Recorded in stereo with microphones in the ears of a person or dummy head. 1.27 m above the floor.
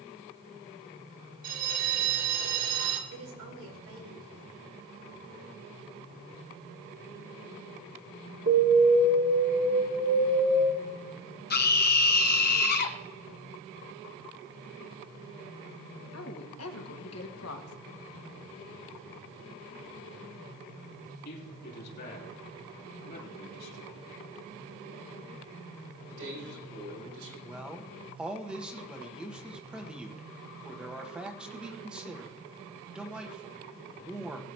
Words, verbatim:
It is only a fake. How are we ever going to get across? If it is bad, let it be destroyed. The dangers of war would destroy. Well, all this is but a useless prelude, for there are facts to be considered. Delightful, warm,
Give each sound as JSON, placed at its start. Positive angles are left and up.
{"t": 1.4, "sound": "a bell", "side_deg": -40, "distance_m": 1.1}
{"t": 3.1, "sound": "a woman speaking", "side_deg": -75, "distance_m": 4.5}
{"t": 8.5, "sound": "an alarm", "side_deg": -50, "distance_m": 2.5}
{"t": 11.5, "sound": "a scream", "side_deg": 50, "distance_m": 1.1}
{"t": 16.1, "sound": "a woman speaking", "side_deg": 80, "distance_m": 2.0}
{"t": 21.2, "sound": "a man speaking", "side_deg": 60, "distance_m": 3.5}
{"t": 26.1, "sound": "a man speaking", "side_deg": -80, "distance_m": 5.5}
{"t": 27.4, "sound": "a man speaking", "side_deg": -10, "distance_m": 1.0}